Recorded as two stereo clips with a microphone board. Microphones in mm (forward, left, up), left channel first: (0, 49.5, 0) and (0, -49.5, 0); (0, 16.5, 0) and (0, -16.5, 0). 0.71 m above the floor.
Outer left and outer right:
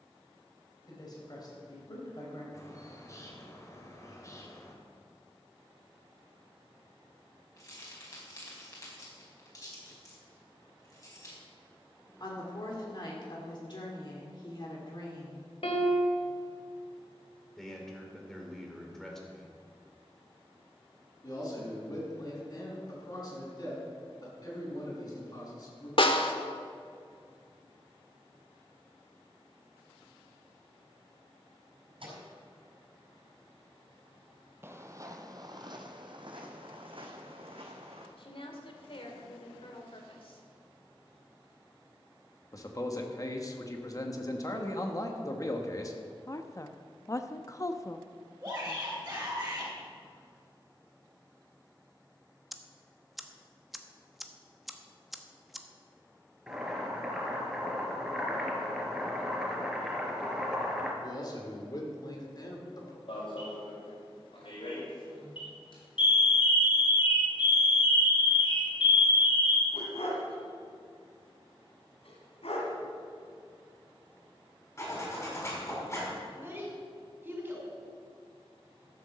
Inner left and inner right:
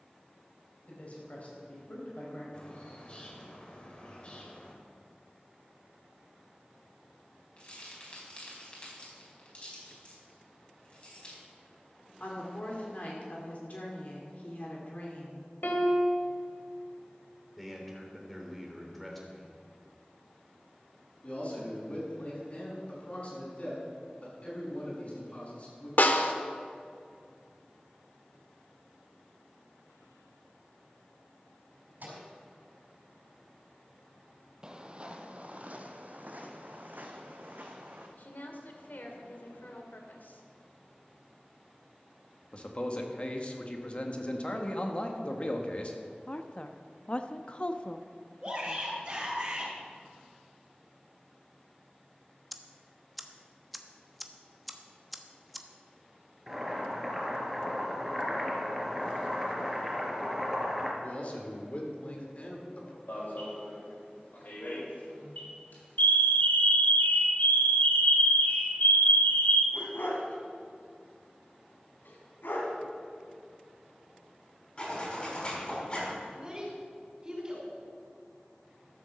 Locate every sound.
0.9 s a man speaking: 45° left (ahead or behind), 4.5 m
2.5 s a bird: 35° left (ahead or behind), 2 m
7.6 s keys jangling: 35° left (ahead or behind), 4 m
12.2 s a woman speaking: 50° left (ahead or behind), 2 m
15.6 s a piano: 80° left, 1.7 m
17.6 s a man speaking: 5° left (ahead or behind), 3 m
21.2 s a man speaking: 45° left (ahead or behind), 6 m
26.0 s a snare drum: 65° left (ahead or behind), 1.1 m
32.0 s a microwave: 60° right (ahead or behind), 5 m
34.6 s footsteps: 20° right (ahead or behind), 1.0 m; by 38.1 s 70° right (ahead or behind), 2.5 m
38.2 s a woman speaking: 65° left (ahead or behind), 2 m
42.5 s a man speaking: 35° left (ahead or behind), 1.3 m
46.3 s a woman speaking: 30° left (ahead or behind), 0.6 m
48.4 s a shout: 25° right (ahead or behind), 3 m
52.5 s ticking: centre (ahead or behind), 0.9 m
56.5 s boiling: 5° right (ahead or behind), 3 m
61.0 s a man speaking: 40° left (ahead or behind), 2.5 m
63.1 s an alarm: 60° left (ahead or behind), 5 m
69.7 s a dog barking: 85° left, 2.5 m
74.8 s a zipper: 30° left (ahead or behind), 5 m
76.3 s a child speaking: 25° right (ahead or behind), 4.5 m